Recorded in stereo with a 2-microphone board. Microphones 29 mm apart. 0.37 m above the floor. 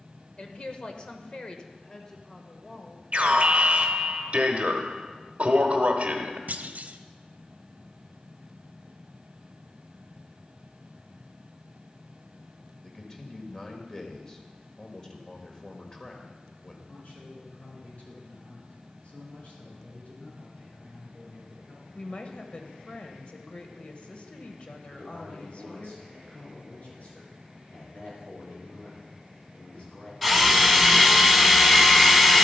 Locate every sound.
0.4 s a woman speaking: 35° left (ahead or behind), 1.0 m
1.8 s a woman speaking: 20° left (ahead or behind), 1.1 m
3.1 s an alarm: 50° right (ahead or behind), 1.0 m
6.5 s a clunk: 65° right (ahead or behind), 0.5 m
12.8 s a man speaking: 20° left (ahead or behind), 1.5 m
16.9 s a man speaking: 50° left (ahead or behind), 5 m
21.9 s a woman speaking: 40° left (ahead or behind), 1.2 m
24.9 s a man speaking: 50° left (ahead or behind), 5 m
30.2 s a drill: 5° left (ahead or behind), 1.5 m